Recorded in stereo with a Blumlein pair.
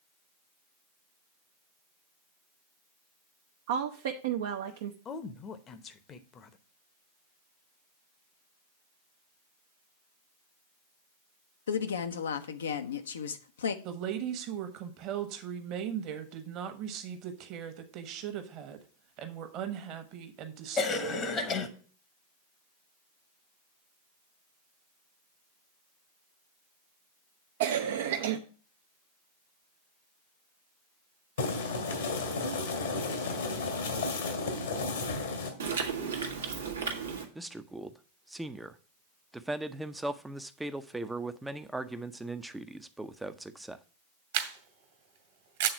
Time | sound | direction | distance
3.7 | a woman speaking | 55° right | 0.6 m
5.0 | a woman speaking | 25° left | 0.8 m
11.7 | a woman speaking | 65° left | 0.6 m
13.8 | a woman speaking | 35° right | 1.2 m
20.8 | a cough | 25° left | 1.0 m
27.6 | a cough | 55° right | 0.5 m
31.4 | boiling | 65° left | 1.4 m
35.6 | chewing | 70° right | 1.1 m
37.4 | a man speaking | 5° right | 0.6 m
44.3 | a camera shutter | 55° right | 1.7 m